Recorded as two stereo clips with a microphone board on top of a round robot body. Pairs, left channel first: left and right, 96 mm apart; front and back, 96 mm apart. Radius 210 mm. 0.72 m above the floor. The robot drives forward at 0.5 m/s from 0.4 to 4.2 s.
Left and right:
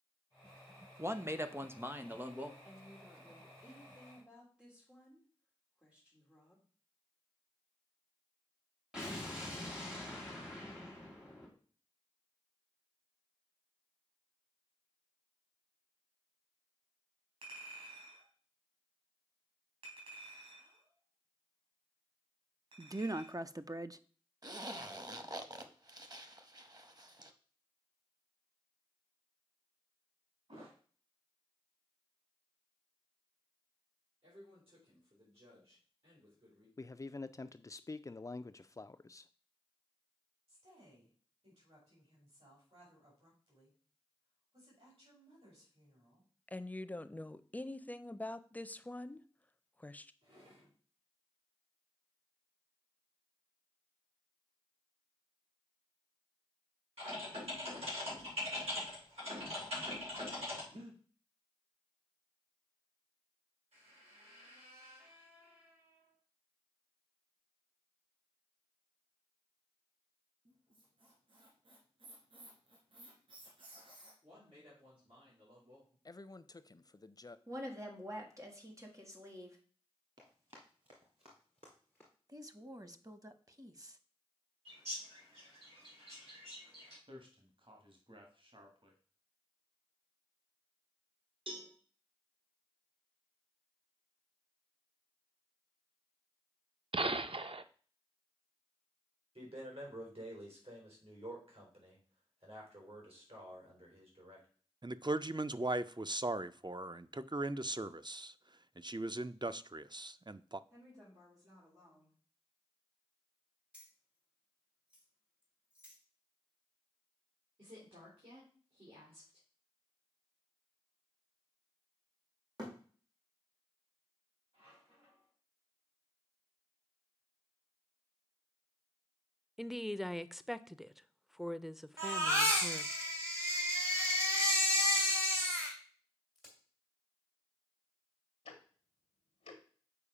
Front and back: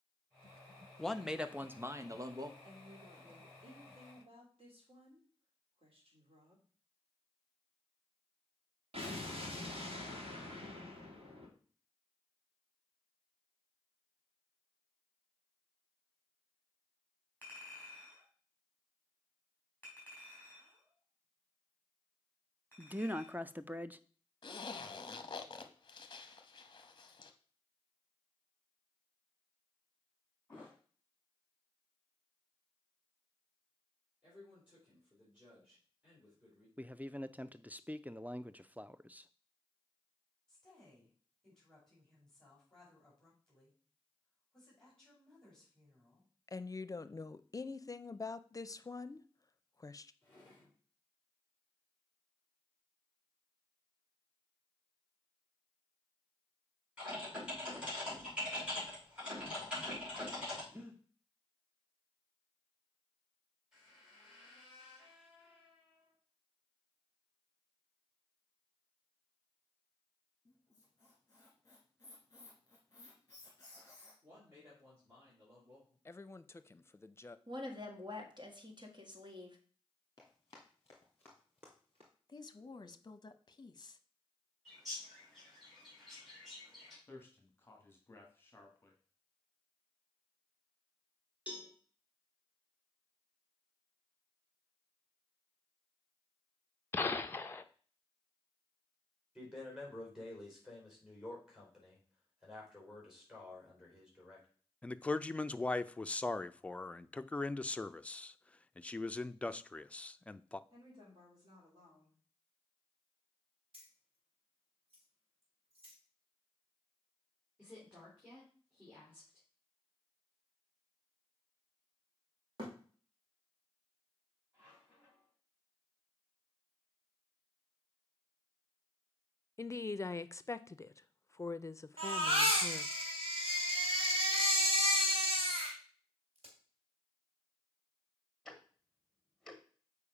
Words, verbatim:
One made up one's mind, the lone wolf. "And you don't know anything about this one?" questioned Rob. Do not cross the bridge. Everyone took him for the judge, and with good reason. We have even attempted to speak in the language of flowers. Stay, interrupting himself rather abruptly. Was it at your mother's funeral? "And you don't know anything about this one?" Question. One made up one's mind, the lone wolf. Everyone took him for the judge. One of them wept as he took his leave. These wars build up peace. Thurston caught his breath sharply. She'd been a member of Daly's famous New York company, and afterward a star under his direction. And the clergyman's wife was sorry for her and took her into service, and she was industrious and thought. Henry Dunbar was not alone. "Is it dark yet?" he asked. "Indeed, I expected it, for it is a family inheritance."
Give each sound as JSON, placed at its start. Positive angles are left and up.
{"t": 1.0, "sound": "a man speaking", "azimuth_deg": -75, "distance_m": 0.9}
{"t": 2.6, "sound": "a woman speaking", "azimuth_deg": -165, "distance_m": 2.0}
{"t": 8.9, "sound": "an explosion", "azimuth_deg": -170, "distance_m": 2.5}
{"t": 17.4, "sound": "a clink", "azimuth_deg": -75, "distance_m": 3.5}
{"t": 22.8, "sound": "a woman speaking", "azimuth_deg": -115, "distance_m": 0.6}
{"t": 24.4, "sound": "a zipper", "azimuth_deg": -40, "distance_m": 0.8}
{"t": 30.5, "sound": "a thud", "azimuth_deg": -70, "distance_m": 2.5}
{"t": 34.2, "sound": "a man speaking", "azimuth_deg": -100, "distance_m": 4.5}
{"t": 36.8, "sound": "a man speaking", "azimuth_deg": 115, "distance_m": 0.5}
{"t": 40.5, "sound": "a woman speaking", "azimuth_deg": -85, "distance_m": 5.5}
{"t": 46.5, "sound": "a woman speaking", "azimuth_deg": 25, "distance_m": 0.7}
{"t": 50.2, "sound": "a drawer", "azimuth_deg": -75, "distance_m": 5.0}
{"t": 57.0, "sound": "typing on a keyboard", "azimuth_deg": -100, "distance_m": 6.0}
{"t": 60.7, "sound": "breathing", "azimuth_deg": -105, "distance_m": 1.2}
{"t": 63.7, "sound": "a squeak", "azimuth_deg": -95, "distance_m": 2.5}
{"t": 70.5, "sound": "a squeak", "azimuth_deg": -65, "distance_m": 3.0}
{"t": 74.2, "sound": "a man speaking", "azimuth_deg": -115, "distance_m": 4.0}
{"t": 76.0, "sound": "a man speaking", "azimuth_deg": 55, "distance_m": 0.7}
{"t": 77.5, "sound": "a woman speaking", "azimuth_deg": -145, "distance_m": 1.9}
{"t": 80.2, "sound": "running footsteps", "azimuth_deg": -55, "distance_m": 1.7}
{"t": 82.3, "sound": "a woman speaking", "azimuth_deg": -40, "distance_m": 0.9}
{"t": 84.7, "sound": "a bird", "azimuth_deg": -90, "distance_m": 5.5}
{"t": 87.1, "sound": "a man speaking", "azimuth_deg": -65, "distance_m": 1.7}
{"t": 91.5, "sound": "a cowbell", "azimuth_deg": -105, "distance_m": 2.0}
{"t": 96.9, "sound": "a gunshot", "azimuth_deg": -65, "distance_m": 0.5}
{"t": 99.3, "sound": "a man speaking", "azimuth_deg": -95, "distance_m": 3.5}
{"t": 104.8, "sound": "a man speaking", "azimuth_deg": -70, "distance_m": 0.6}
{"t": 110.7, "sound": "a woman speaking", "azimuth_deg": -130, "distance_m": 4.0}
{"t": 113.7, "sound": "keys jangling", "azimuth_deg": -165, "distance_m": 2.5}
{"t": 117.6, "sound": "a woman speaking", "azimuth_deg": -100, "distance_m": 3.5}
{"t": 122.6, "sound": "a thud", "azimuth_deg": -140, "distance_m": 2.5}
{"t": 124.5, "sound": "a squeak", "azimuth_deg": -105, "distance_m": 6.5}
{"t": 129.6, "sound": "a woman speaking", "azimuth_deg": -5, "distance_m": 0.6}
{"t": 132.0, "sound": "a baby crying", "azimuth_deg": -155, "distance_m": 1.3}
{"t": 136.3, "sound": "a crack", "azimuth_deg": 175, "distance_m": 2.5}
{"t": 138.4, "sound": "ticking", "azimuth_deg": 85, "distance_m": 0.6}